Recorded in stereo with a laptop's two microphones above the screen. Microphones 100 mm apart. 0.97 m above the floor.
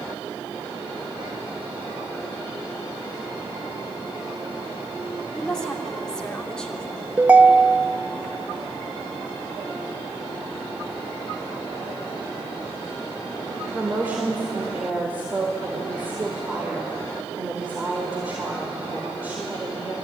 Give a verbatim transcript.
You must have an answer on the truth. Emotions in the air spoke of a concealed fire and the desire to charm that she had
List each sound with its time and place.
5.3 s a woman speaking: 5° left (ahead or behind), 2.5 m
7.2 s a ringtone: 15° right (ahead or behind), 0.5 m
13.7 s a woman speaking: 15° right (ahead or behind), 4 m